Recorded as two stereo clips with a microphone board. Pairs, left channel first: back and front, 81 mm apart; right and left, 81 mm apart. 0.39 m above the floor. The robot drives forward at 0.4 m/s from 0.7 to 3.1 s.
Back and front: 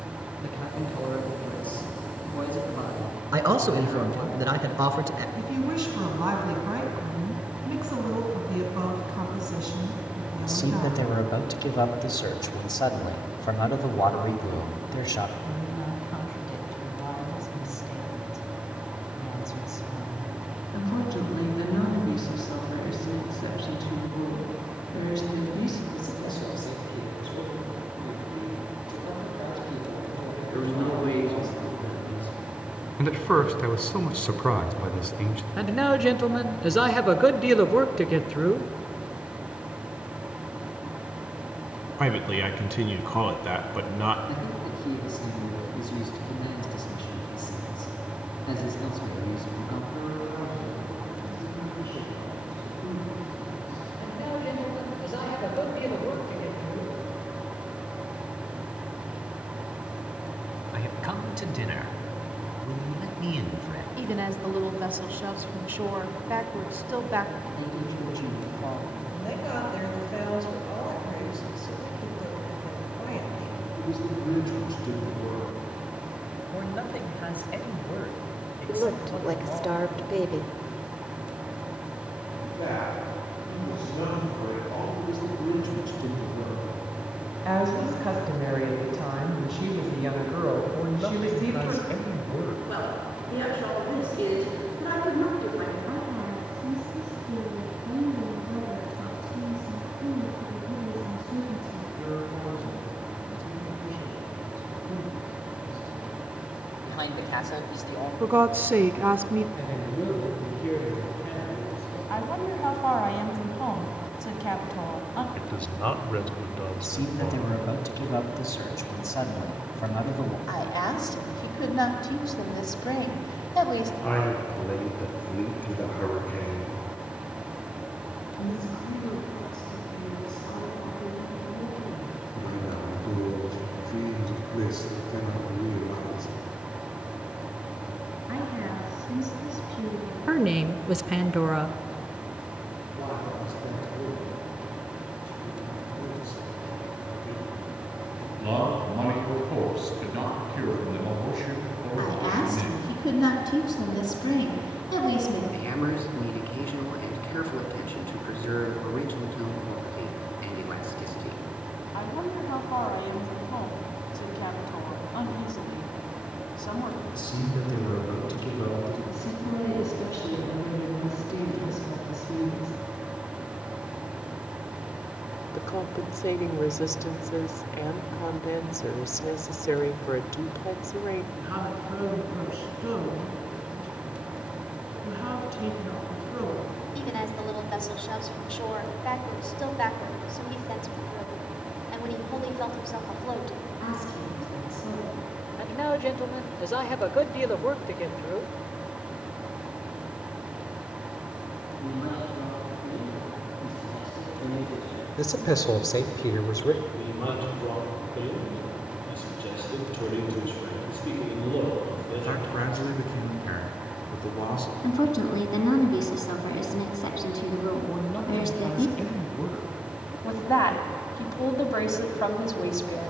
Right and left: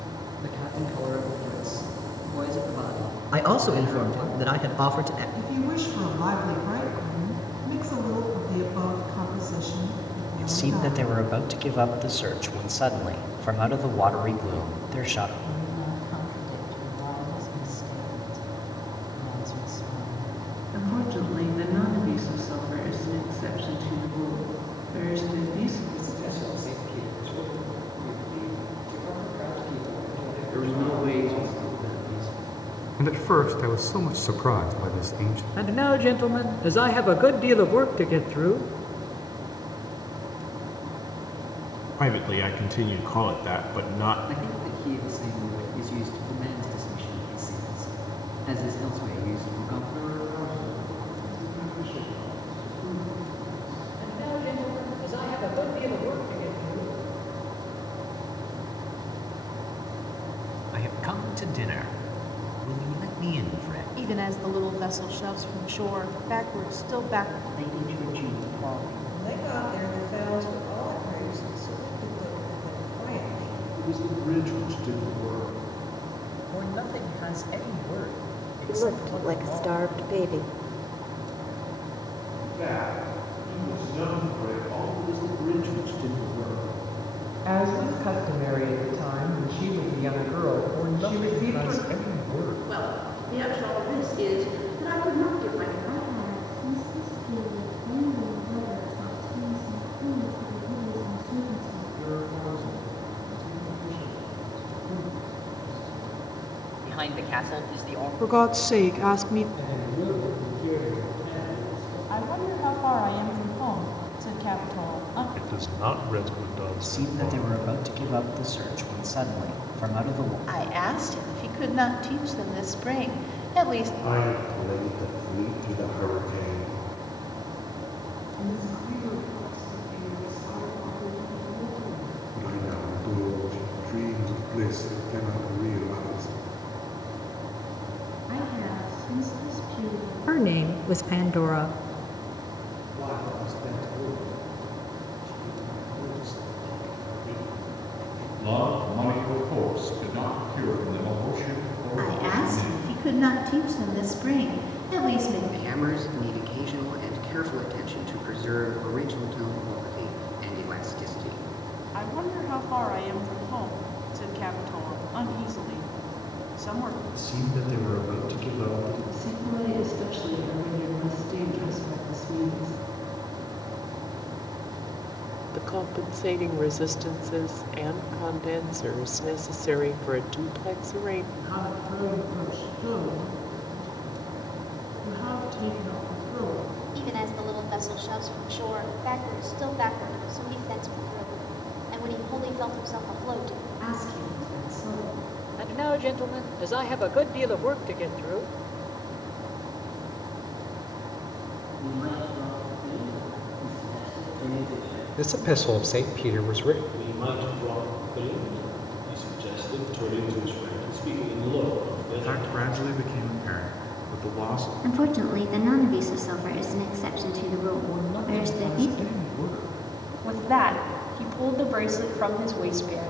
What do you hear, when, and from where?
0.4 s a man speaking: 105° left, 5 m; by 4.3 s 115° left, 5 m
3.3 s a man speaking: 55° left, 1.6 m
5.3 s a woman speaking: 75° left, 4 m
10.4 s a man speaking: straight behind, 2.0 m
15.4 s a woman speaking: 135° right, 3.5 m
20.7 s a woman speaking: 145° left, 5.5 m
25.9 s a man speaking: 155° left, 8.5 m
30.5 s a man speaking: 110° left, 5.5 m
33.0 s a man speaking: 110° right, 1.5 m
35.6 s a man speaking: 85° right, 1.3 m
42.0 s a man speaking: 90° right, 0.9 m
44.3 s a man speaking: 165° left, 3.5 m
49.9 s a man speaking: 125° left, 6 m
54.0 s a man speaking: 150° right, 7.5 m
60.7 s a man speaking: 70° left, 1.7 m
64.0 s a woman speaking: 55° left, 1.1 m
67.5 s a woman speaking: 155° left, 3 m
69.1 s a woman speaking: 140° right, 6 m
73.8 s a man speaking: 175° left, 9 m
76.5 s a man speaking: 125° right, 1.5 m
78.7 s a woman speaking: 90° left, 1.0 m
82.3 s a man speaking: 155° left, 9 m
85.0 s a man speaking: 150° left, 8.5 m
87.5 s a woman speaking: 90° left, 2.5 m
90.7 s a man speaking: 130° right, 1.8 m
92.7 s a woman speaking: 115° left, 6 m
95.9 s a woman speaking: 70° left, 4 m
102.0 s a man speaking: 70° left, 7.5 m
106.8 s a man speaking: 160° left, 2 m
108.2 s a woman speaking: 5° right, 0.8 m
109.5 s a man speaking: 120° right, 10 m
112.1 s a woman speaking: 130° right, 3 m
115.3 s a man speaking: 110° left, 1.9 m
116.7 s a man speaking: 130° left, 2 m
120.5 s a woman speaking: 175° left, 2 m
124.0 s a man speaking: 115° right, 8.5 m
128.4 s a woman speaking: 155° right, 3 m
132.3 s a man speaking: 140° left, 4.5 m
138.3 s a woman speaking: 75° left, 6 m
140.3 s a woman speaking: 85° right, 1.1 m
143.0 s a man speaking: 120° left, 7.5 m
148.4 s a man speaking: 80° left, 6 m
152.0 s a woman speaking: 145° left, 5 m
155.5 s a man speaking: 120° left, 3.5 m
161.9 s a woman speaking: straight behind, 3 m
167.1 s a man speaking: 160° right, 4.5 m
169.1 s a woman speaking: 130° left, 4 m
175.5 s a woman speaking: straight behind, 0.9 m
181.3 s a woman speaking: 70° left, 5.5 m
186.9 s a woman speaking: 100° left, 2 m
193.8 s a woman speaking: 175° left, 5.5 m
195.6 s a man speaking: 150° right, 0.9 m
201.8 s a man speaking: 150° left, 5 m
205.2 s a man speaking: 160° right, 1.4 m
206.9 s a man speaking: 110° left, 9.5 m
212.2 s a man speaking: 165° right, 3.5 m
214.8 s a woman speaking: 140° left, 3 m
217.9 s a man speaking: 110° right, 3.5 m
220.2 s a woman speaking: 135° left, 2.5 m